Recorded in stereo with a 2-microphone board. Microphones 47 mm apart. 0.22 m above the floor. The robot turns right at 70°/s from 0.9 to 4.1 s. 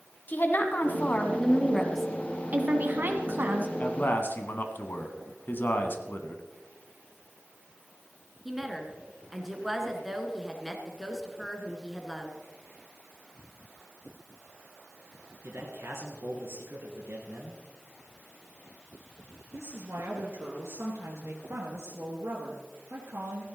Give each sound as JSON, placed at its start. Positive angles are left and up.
{"t": 0.3, "sound": "a woman speaking", "azimuth_deg": 115, "distance_m": 1.9}
{"t": 3.8, "sound": "a man speaking", "side_deg": 40, "distance_m": 1.5}
{"t": 8.4, "sound": "a woman speaking", "side_deg": 0, "distance_m": 2.0}
{"t": 15.4, "sound": "a man speaking", "side_deg": -65, "distance_m": 3.0}
{"t": 19.5, "sound": "a woman speaking", "side_deg": -70, "distance_m": 3.0}